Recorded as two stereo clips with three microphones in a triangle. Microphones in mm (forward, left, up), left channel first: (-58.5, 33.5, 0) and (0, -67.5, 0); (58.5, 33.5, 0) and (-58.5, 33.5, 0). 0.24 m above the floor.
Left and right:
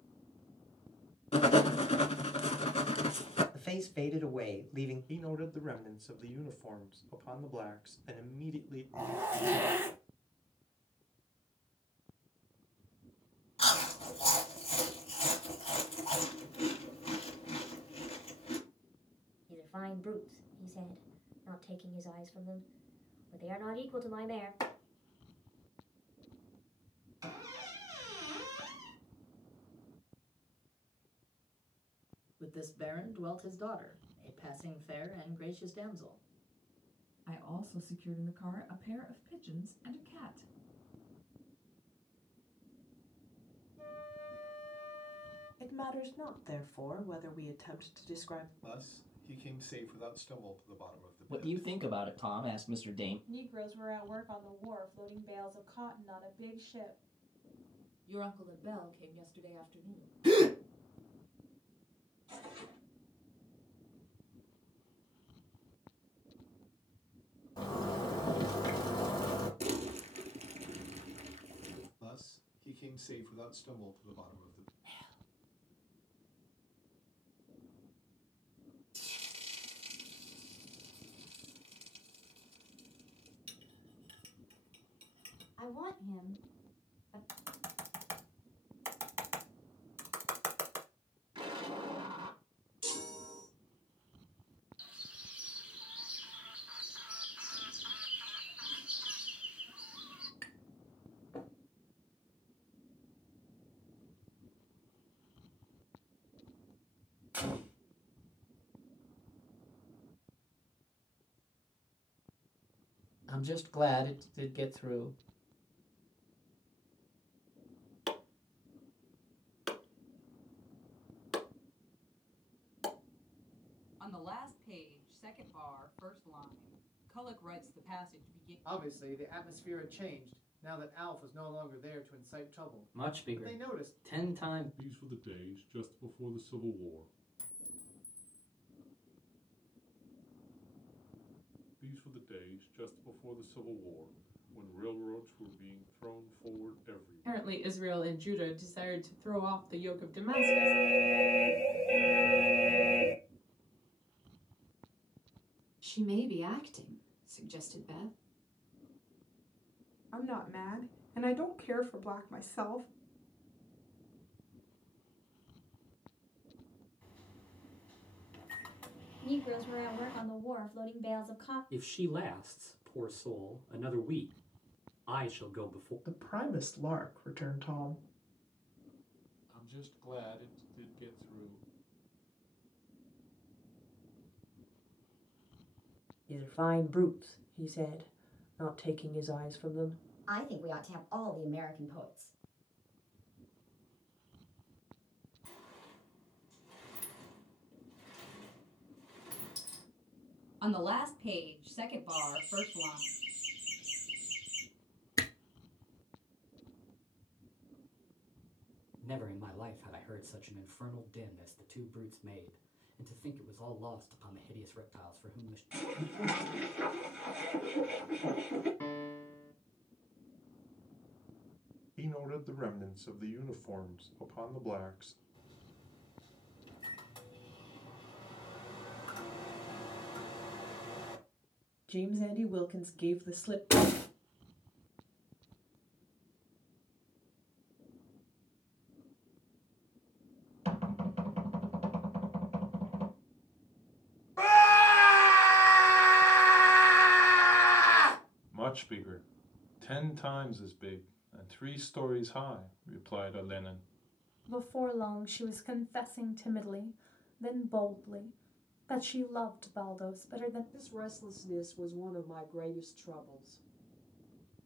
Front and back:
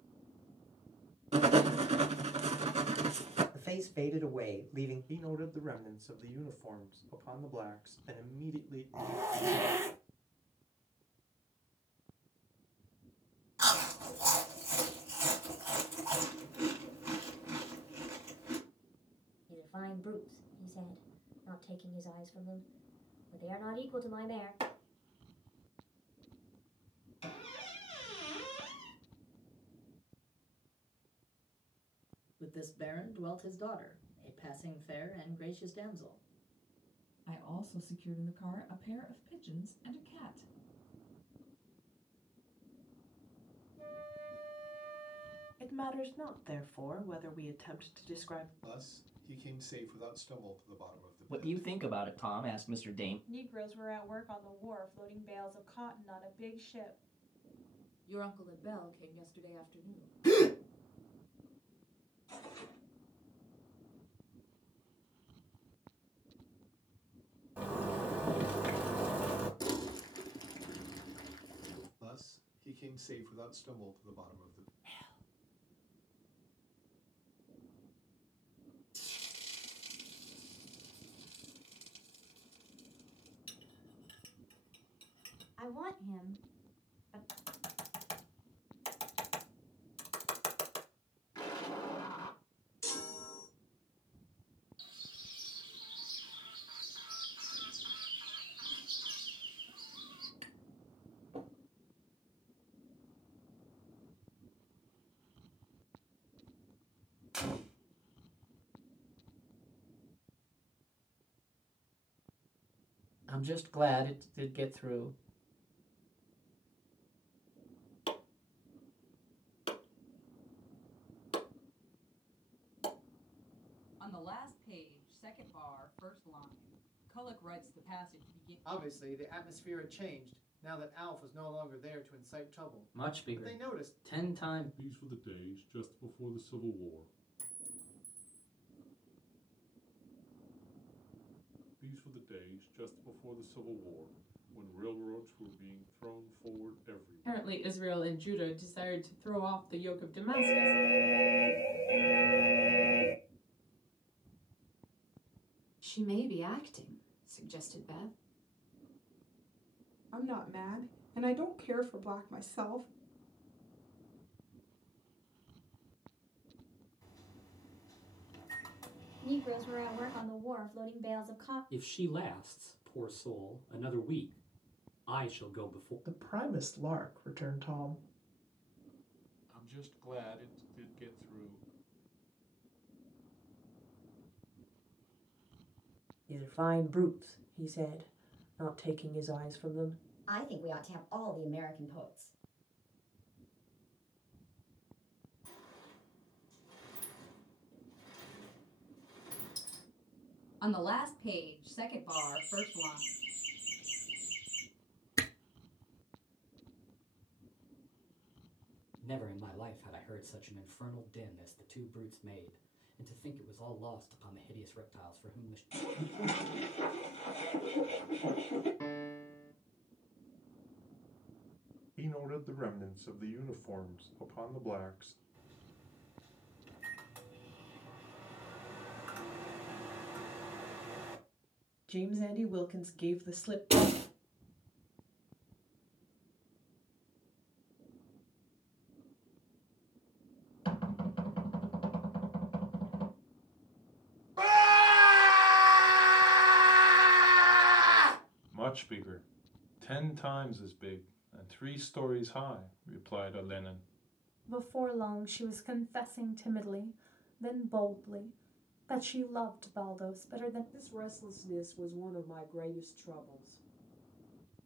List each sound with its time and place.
1.3 s writing: 155° left, 0.5 m
3.5 s a man speaking: 160° right, 1.3 m
5.1 s a man speaking: 150° right, 1.2 m
8.9 s a zipper: 125° right, 0.8 m
13.6 s chewing: 120° left, 1.9 m
19.5 s a woman speaking: 25° left, 2 m
24.6 s chopping: 170° left, 1.2 m
27.2 s a squeak: 5° right, 1.3 m
32.4 s a man speaking: 15° left, 3 m
37.3 s a woman speaking: 15° left, 3 m
43.8 s a flute: 20° left, 2.5 m
45.6 s a woman speaking: 70° left, 1.3 m
48.6 s a man speaking: 170° right, 1.3 m
51.3 s a man speaking: 65° right, 1.5 m
53.3 s a woman speaking: 80° right, 1.4 m
58.1 s a woman speaking: 30° right, 2 m
60.2 s a gasp: 40° right, 2.0 m
62.3 s tearing paper: 35° right, 2 m
67.6 s a zipper: 115° left, 1.4 m
69.6 s crumpling: 50° right, 0.8 m
72.0 s a man speaking: 135° left, 1.9 m
74.8 s whispering: 70° right, 1.5 m
78.9 s frying: 25° right, 2.5 m
83.5 s a clink: 30° right, 2 m
85.6 s a woman speaking: 90° left, 1.5 m
87.3 s typing on a keyboard: 5° left, 0.8 m
91.3 s an explosion: 35° right, 1.7 m
92.8 s a chime: 50° right, 1.3 m
94.8 s a bird: 140° right, 0.7 m
100.4 s tapping: 170° right, 1.7 m
107.3 s a gunshot: 100° right, 1.2 m
113.3 s a man speaking: 130° left, 1.1 m
118.1 s chopping: 30° left, 1.2 m
124.0 s a woman speaking: 30° left, 2 m
128.7 s a man speaking: 95° right, 1.6 m
132.9 s a man speaking: 5° left, 1.8 m
134.8 s a man speaking: 30° right, 2.5 m
137.4 s a clink: 25° right, 1.6 m
141.8 s a man speaking: 170° left, 1.2 m
147.2 s a woman speaking: 15° right, 2 m
150.3 s an alarm: 35° left, 0.9 m
155.8 s a woman speaking: 25° right, 2.5 m
160.1 s a woman speaking: 175° right, 1.5 m
167.0 s a microwave: 45° left, 1.2 m
169.2 s a woman speaking: 130° left, 1.7 m
171.7 s a man speaking: straight ahead, 2.5 m
176.1 s a woman speaking: straight behind, 1.3 m
179.5 s a man speaking: 95° left, 1.6 m
186.3 s a woman speaking: 165° left, 1.0 m
190.3 s a woman speaking: straight ahead, 2.5 m
195.4 s a sliding door: 30° left, 2.0 m
200.6 s a woman speaking: 40° right, 2.0 m
202.1 s laughter: 5° left, 1.6 m
205.2 s a camera shutter: 60° left, 0.8 m
209.0 s a man speaking: 10° left, 2.5 m
215.7 s dishes clattering: 20° left, 2.5 m
218.8 s a piano: 60° left, 0.8 m
222.0 s a man speaking: 50° left, 0.9 m
225.3 s a microwave: 115° left, 1.6 m
231.9 s a woman speaking: 70° left, 1.2 m
233.7 s a door slam: 170° right, 1.5 m
240.7 s knocking: 35° right, 2.5 m
244.4 s a scream: 170° left, 1.9 m
248.5 s a man speaking: 60° left, 1.0 m
254.5 s a woman speaking: 155° left, 0.9 m
260.7 s a woman speaking: 45° left, 1.0 m